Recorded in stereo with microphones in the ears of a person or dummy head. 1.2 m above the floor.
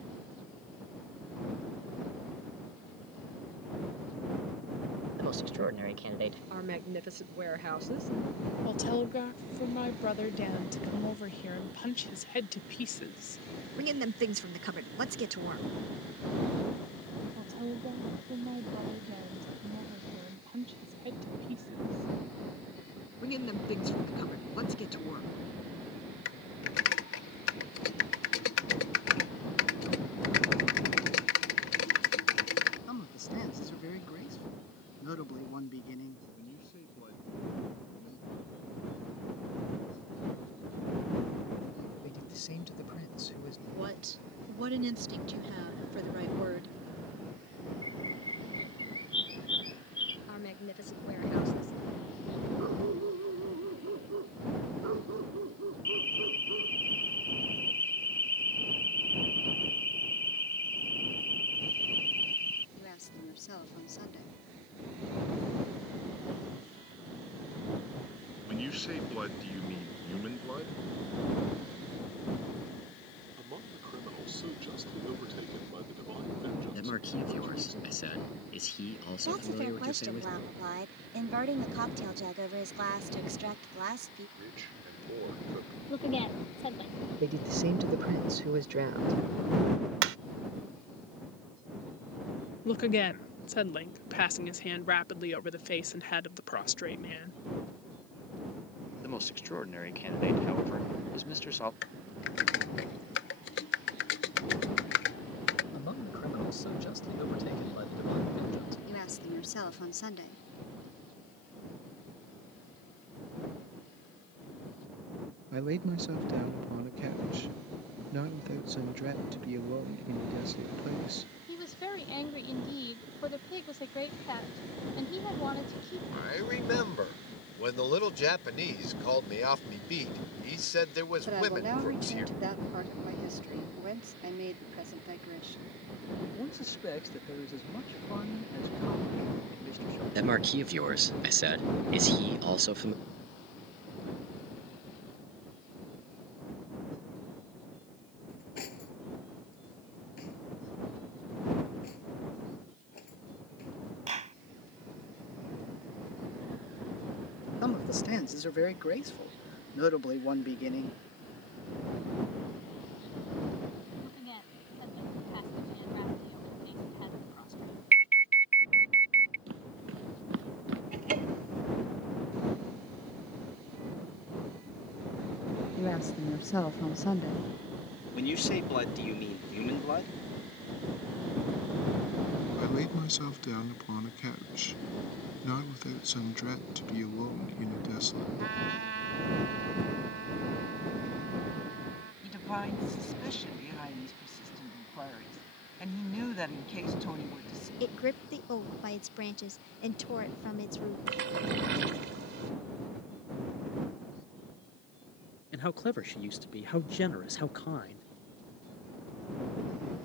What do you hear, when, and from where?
5.2 s a man speaking: 90° right
6.5 s a woman speaking: 50° right (ahead or behind)
8.7 s a woman speaking: 40° left (ahead or behind)
13.8 s a woman speaking: 65° right (ahead or behind)
17.4 s a woman speaking: 30° right (ahead or behind)
23.2 s a woman speaking: 30° left (ahead or behind)
26.2 s typing on a keyboard: 75° left (ahead or behind)
32.9 s a man speaking: 75° left (ahead or behind)
36.3 s a man speaking: 50° left (ahead or behind)
42.0 s a man speaking: 85° left
43.7 s a woman speaking: 75° right (ahead or behind)
47.8 s a bird: 25° left (ahead or behind)
50.3 s a woman speaking: 65° left (ahead or behind)
52.6 s a dog barking: 80° right
55.9 s an alarm: 10° left (ahead or behind)
62.8 s a woman speaking: 60° left (ahead or behind)
68.5 s a man speaking: centre (ahead or behind)
73.4 s a man speaking: 25° right (ahead or behind)
76.8 s a man speaking: 45° left (ahead or behind)
79.2 s a woman speaking: 60° right (ahead or behind)
84.4 s a man speaking: 80° right
85.9 s a woman speaking: 35° left (ahead or behind)
87.2 s a man speaking: 60° right (ahead or behind)
90.0 s hammering: 75° right (ahead or behind)
92.7 s a woman speaking: 40° left (ahead or behind)
99.0 s a man speaking: 10° left (ahead or behind)
101.8 s typing on a keyboard: 60° left (ahead or behind)
105.7 s a man speaking: 80° left
108.9 s a woman speaking: 85° left
115.5 s a man speaking: 60° right (ahead or behind)
121.5 s a woman speaking: 20° left (ahead or behind)
126.1 s a man speaking: 85° left
131.3 s a woman speaking: 45° right (ahead or behind)
136.3 s a man speaking: 15° left (ahead or behind)
140.2 s a man speaking: 50° right (ahead or behind)
148.3 s cutlery clinking: 55° left (ahead or behind)
154.1 s a clap: 40° right (ahead or behind)
157.6 s a man speaking: 65° left (ahead or behind)
164.0 s a woman speaking: 25° left (ahead or behind)
167.9 s an alarm: 10° right (ahead or behind)
169.5 s footsteps: 75° right (ahead or behind); by 170.8 s 70° right (ahead or behind)
170.9 s a cupboard door: 45° right (ahead or behind)
175.8 s a woman speaking: 15° left (ahead or behind)
178.1 s a man speaking: 50° left (ahead or behind)
182.6 s a man speaking: 70° left (ahead or behind)
188.4 s a trumpet: 80° right
192.2 s a woman speaking: 5° left (ahead or behind)
197.8 s a woman speaking: 65° left (ahead or behind)
201.1 s a splash: 70° right (ahead or behind)
205.5 s a man speaking: 50° left (ahead or behind)